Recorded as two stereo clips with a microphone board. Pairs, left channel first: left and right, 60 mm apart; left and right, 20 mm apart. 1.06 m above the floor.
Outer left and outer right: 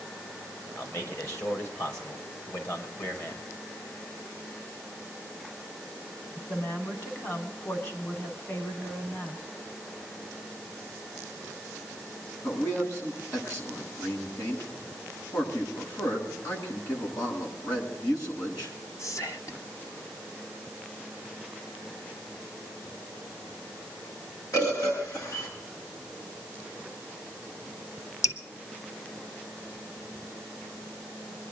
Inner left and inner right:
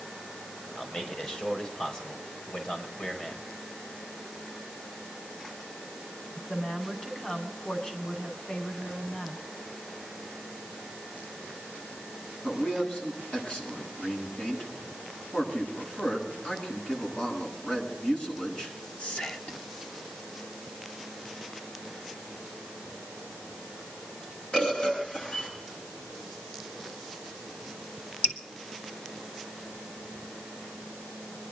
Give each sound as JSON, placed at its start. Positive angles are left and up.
{"t": 0.8, "sound": "a man speaking", "side_deg": 55, "distance_m": 5.5}
{"t": 6.4, "sound": "a woman speaking", "side_deg": 45, "distance_m": 4.5}
{"t": 12.4, "sound": "a man speaking", "side_deg": 70, "distance_m": 9.5}
{"t": 19.0, "sound": "whispering", "side_deg": 65, "distance_m": 1.6}
{"t": 24.5, "sound": "a bird", "side_deg": 70, "distance_m": 9.5}
{"t": 28.2, "sound": "dripping", "side_deg": 70, "distance_m": 1.6}